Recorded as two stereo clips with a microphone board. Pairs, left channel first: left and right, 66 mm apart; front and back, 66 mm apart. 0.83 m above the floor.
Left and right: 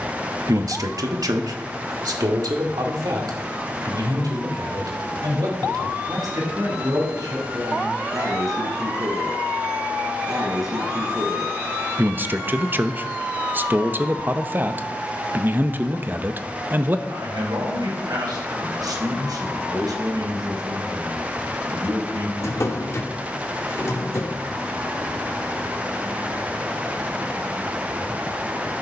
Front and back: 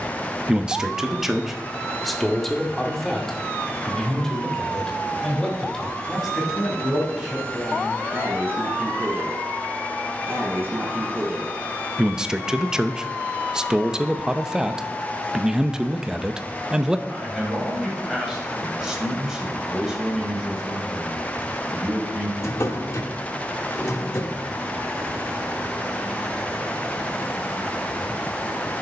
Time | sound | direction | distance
0.5 | a man speaking | 105° right | 0.9 m
6.1 | a man speaking | 95° right | 6 m
8.1 | breathing | 120° right | 3.5 m
12.0 | a man speaking | 110° right | 0.6 m
17.1 | a man speaking | 90° right | 5.5 m
18.8 | a man speaking | 100° right | 3.5 m
22.4 | a drawer | 40° left | 1.0 m